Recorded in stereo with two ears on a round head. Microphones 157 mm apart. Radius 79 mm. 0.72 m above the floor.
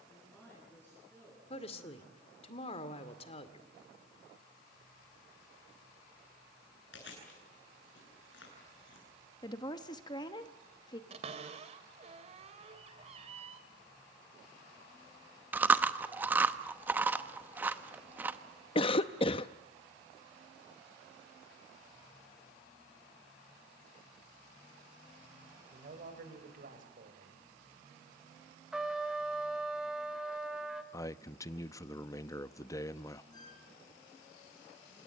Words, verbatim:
Go to sleep. Tomorrow I will tell you. The divorce is granted? He... I continued for the remainder of the day in my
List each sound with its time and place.
0.1 s a woman speaking: 10° left (ahead or behind), 8 m
1.5 s a woman speaking: 35° left (ahead or behind), 2 m
6.9 s chewing: 75° left (ahead or behind), 9.5 m
9.4 s a woman speaking: 25° left (ahead or behind), 1.1 m
11.1 s a cupboard door: 35° right (ahead or behind), 2.5 m
15.5 s chewing: 10° right (ahead or behind), 0.9 m
18.8 s a cough: 30° left (ahead or behind), 0.6 m
25.7 s a man speaking: 50° right (ahead or behind), 4 m
28.7 s a trumpet: 5° right (ahead or behind), 1.2 m
30.9 s a man speaking: 15° left (ahead or behind), 0.6 m
33.3 s a squeak: 25° left (ahead or behind), 4 m